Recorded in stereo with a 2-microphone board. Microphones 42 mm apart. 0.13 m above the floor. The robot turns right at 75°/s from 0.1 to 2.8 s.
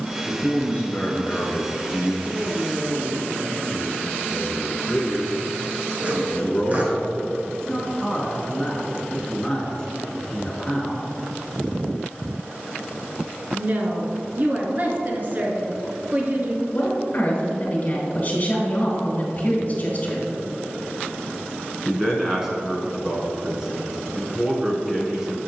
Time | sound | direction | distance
0.2 | a man speaking | 40° left | 1.5 m
2.2 | a man speaking | 40° right | 2.5 m
4.3 | a man speaking | 20° left (ahead or behind) | 1.1 m
6.0 | sawing | 35° right (ahead or behind) | 1.3 m
7.5 | a man speaking | 15° left (ahead or behind) | 1.7 m
13.5 | a woman speaking | 45° right (ahead or behind) | 1.4 m
16.7 | a woman speaking | 35° left (ahead or behind) | 1.9 m
21.9 | a man speaking | 10° right (ahead or behind) | 1.3 m